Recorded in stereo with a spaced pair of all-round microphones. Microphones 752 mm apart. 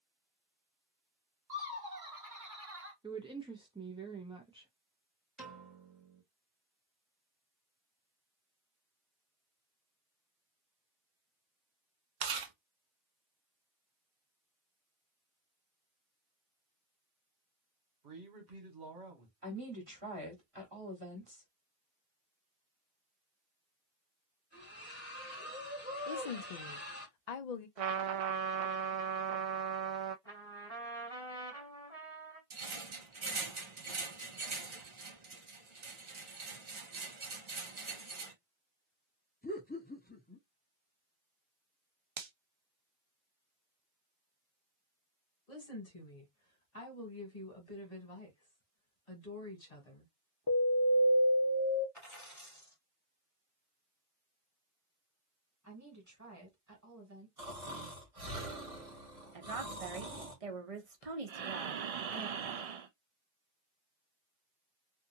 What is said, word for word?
It would interest me very much. Bree, repeated Laura. I mean to try it, at all events. Listen to me. I will... Listen to me. I will give you a bit of advice. Adore each other. I mean to try it, at all events. At Roxbury, there were Ruth's ponies to ride.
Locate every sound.
1.5 s laughter: 30° right (ahead or behind), 1.5 m; by 2.9 s 15° right (ahead or behind), 0.9 m
3.0 s a woman speaking: 10° right (ahead or behind), 0.6 m
5.4 s a piano: centre (ahead or behind), 1.2 m
12.2 s chewing: 75° right (ahead or behind), 0.8 m
18.0 s a man speaking: 75° right (ahead or behind), 1.4 m
19.4 s a woman speaking: 35° right (ahead or behind), 1.3 m
24.5 s a splash: 15° right (ahead or behind), 1.6 m
26.1 s a woman speaking: 65° left (ahead or behind), 0.6 m
27.8 s a trumpet: 55° right (ahead or behind), 0.5 m
30.2 s a trumpet: 40° left (ahead or behind), 1.9 m
32.5 s a rattle: 40° right (ahead or behind), 0.8 m
39.4 s laughter: 15° left (ahead or behind), 0.6 m
42.2 s a finger snap: 45° right (ahead or behind), 0.5 m
45.5 s a woman speaking: 55° left (ahead or behind), 1.5 m
50.5 s an alarm: 30° left (ahead or behind), 0.5 m
52.0 s a dropped coin: 25° left (ahead or behind), 1.3 m
55.6 s a woman speaking: 25° right (ahead or behind), 1.5 m
57.4 s snoring: 50° right (ahead or behind), 1.5 m
59.4 s a woman speaking: 50° right (ahead or behind), 0.9 m
61.3 s breathing: 55° right (ahead or behind), 0.6 m